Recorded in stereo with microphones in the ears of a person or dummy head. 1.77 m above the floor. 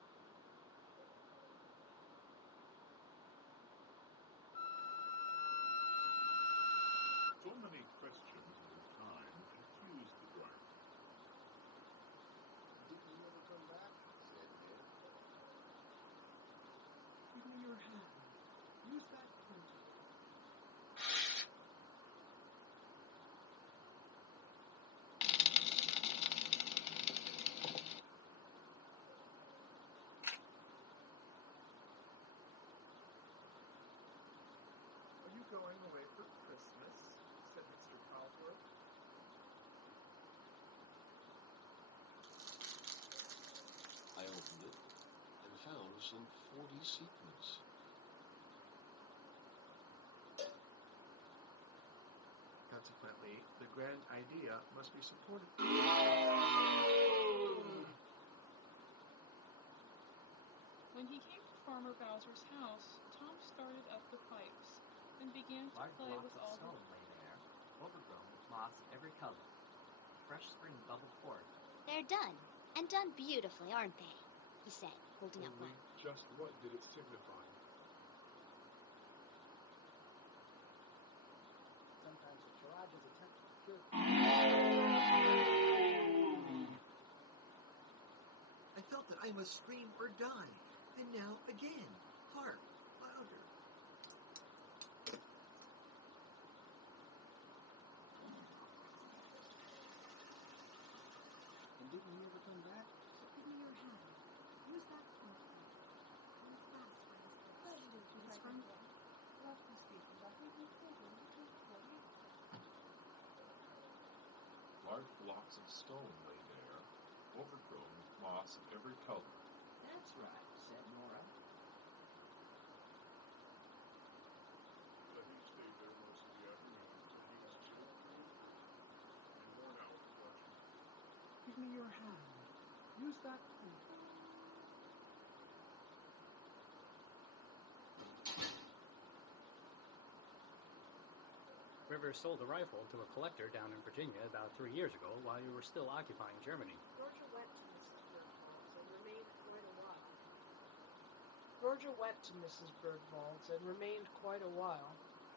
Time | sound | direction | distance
4.5 | a flute | 50° left (ahead or behind) | 0.6 m
7.4 | a man speaking | 60° right (ahead or behind) | 1.7 m
12.7 | a man speaking | 45° right (ahead or behind) | 1.9 m
17.3 | a woman speaking | 65° right (ahead or behind) | 1.5 m
21.0 | tearing paper | 40° right (ahead or behind) | 0.8 m
25.2 | frying | 40° left (ahead or behind) | 1.0 m
30.2 | a camera shutter | 10° right (ahead or behind) | 1.4 m
35.2 | a woman speaking | 50° right (ahead or behind) | 0.6 m
42.2 | crumpling | 80° right | 0.5 m
44.2 | a man speaking | 35° left (ahead or behind) | 1.1 m
50.4 | a cowbell | 40° right (ahead or behind) | 2.5 m
52.7 | a man speaking | 75° right (ahead or behind) | 0.7 m
55.6 | a scream | 55° right (ahead or behind) | 1.0 m
60.9 | a woman speaking | 50° left (ahead or behind) | 0.9 m
65.7 | a man speaking | 5° right (ahead or behind) | 0.7 m
71.9 | a woman speaking | 60° left (ahead or behind) | 0.6 m
75.4 | a man speaking | 65° right (ahead or behind) | 2.5 m
82.0 | a man speaking | 25° left (ahead or behind) | 0.7 m
83.9 | a scream | 35° right (ahead or behind) | 1.9 m
88.8 | a man speaking | 85° right | 0.8 m
94.0 | a crack | 45° right (ahead or behind) | 1.2 m
98.1 | a toilet flushing | 80° right | 1.2 m
101.8 | a man speaking | 30° right (ahead or behind) | 2 m
103.4 | a woman speaking | 90° right | 1.3 m
107.6 | a woman speaking | 25° right (ahead or behind) | 1.6 m
112.2 | tape being pulled | 70° right (ahead or behind) | 1.6 m
114.8 | a man speaking | 45° right (ahead or behind) | 2.5 m
119.8 | a woman speaking | 60° right (ahead or behind) | 1.1 m
125.1 | a man speaking | 70° right (ahead or behind) | 3 m
131.5 | a woman speaking | 5° right (ahead or behind) | 0.6 m
133.9 | a piano | 30° right (ahead or behind) | 1.4 m
138.0 | a door slam | 75° right (ahead or behind) | 2.5 m
141.9 | a man speaking | 45° left (ahead or behind) | 0.6 m
147.0 | a woman speaking | 45° right (ahead or behind) | 0.7 m
151.6 | a woman speaking | 20° left (ahead or behind) | 0.7 m